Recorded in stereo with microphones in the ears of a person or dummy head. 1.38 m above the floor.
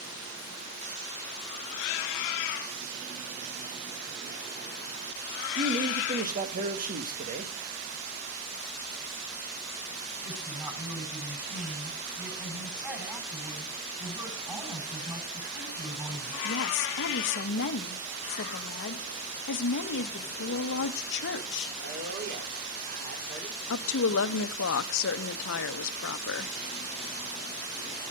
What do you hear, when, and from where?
5.6 s a man speaking: 40° right (ahead or behind), 1.8 m
10.2 s a woman speaking: 10° right (ahead or behind), 10 m
16.4 s a woman speaking: 60° left (ahead or behind), 1.4 m
21.8 s a woman speaking: 60° right (ahead or behind), 3.5 m
23.7 s a woman speaking: 65° left (ahead or behind), 0.8 m